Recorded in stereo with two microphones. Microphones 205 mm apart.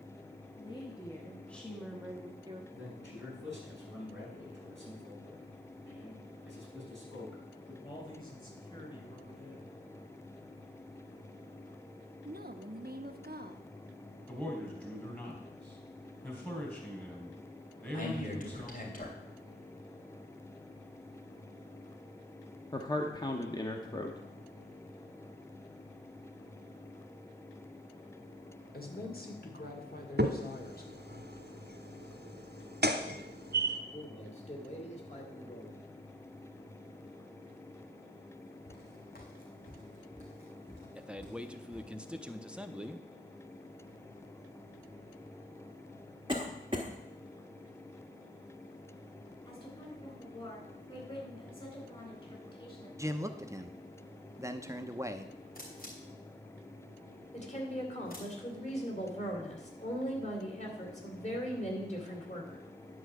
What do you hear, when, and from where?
0.6 s a woman speaking: 25° left (ahead or behind), 1.5 m; by 2.6 s 25° right (ahead or behind), 1.2 m
2.7 s a man speaking: 65° left (ahead or behind), 5.5 m
7.8 s a man speaking: 25° left (ahead or behind), 3.5 m
12.2 s a woman speaking: 55° right (ahead or behind), 0.8 m
14.3 s a man speaking: 10° left (ahead or behind), 3 m
17.9 s a man speaking: 45° left (ahead or behind), 3 m
22.7 s a man speaking: 20° left (ahead or behind), 0.8 m
28.7 s a woman speaking: 50° left (ahead or behind), 1.8 m
30.2 s a crack: 60° right (ahead or behind), 0.9 m
33.9 s a man speaking: 35° left (ahead or behind), 2 m
38.7 s footsteps: 60° left (ahead or behind), 2 m; by 41.9 s 15° left (ahead or behind), 3 m
41.0 s a man speaking: 5° right (ahead or behind), 0.6 m
46.3 s a cough: 25° right (ahead or behind), 1.1 m
49.5 s a woman speaking: 25° left (ahead or behind), 3.5 m
53.0 s a man speaking: 15° right (ahead or behind), 0.7 m
55.5 s a camera shutter: 50° left (ahead or behind), 3.5 m
57.3 s a woman speaking: 35° left (ahead or behind), 3 m